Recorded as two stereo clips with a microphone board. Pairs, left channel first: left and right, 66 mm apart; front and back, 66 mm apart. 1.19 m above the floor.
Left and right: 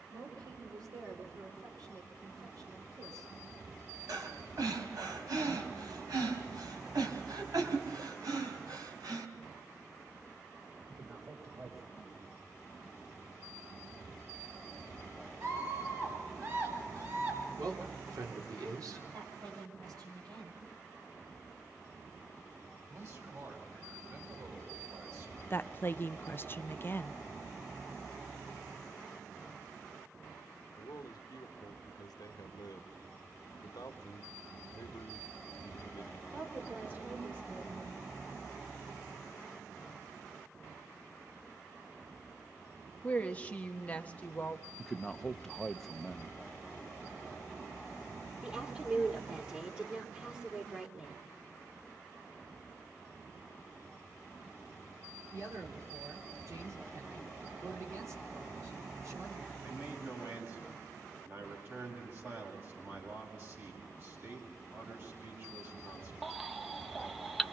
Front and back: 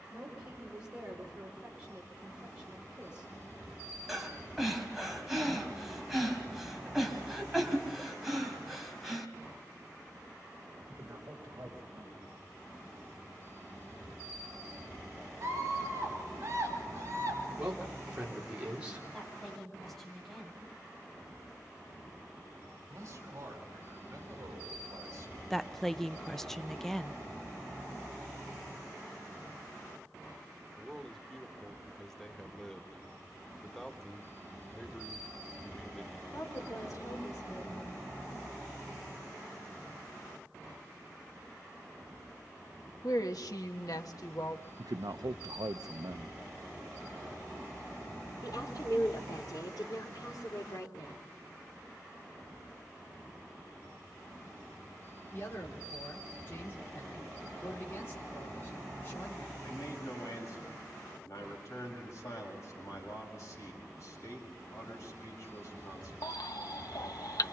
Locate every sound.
0.1 s a woman speaking: 105° right, 4 m
4.1 s breathing: 95° right, 4 m
10.9 s a man speaking: 125° right, 4 m
15.4 s a scream: 130° right, 8 m
17.6 s a woman speaking: 110° right, 4 m
19.1 s a woman speaking: 85° right, 9 m
22.9 s a man speaking: 135° right, 5.5 m
25.5 s a woman speaking: 80° left, 0.7 m
30.8 s a man speaking: 85° left, 1.3 m
36.3 s a woman speaking: 30° right, 4.5 m
43.0 s a woman speaking: 20° left, 1.4 m
44.8 s a man speaking: 175° left, 0.7 m
48.4 s a woman speaking: 20° right, 4 m
55.3 s a man speaking: 55° right, 4 m
59.6 s a man speaking: 40° right, 8 m
66.2 s a baby crying: straight ahead, 0.7 m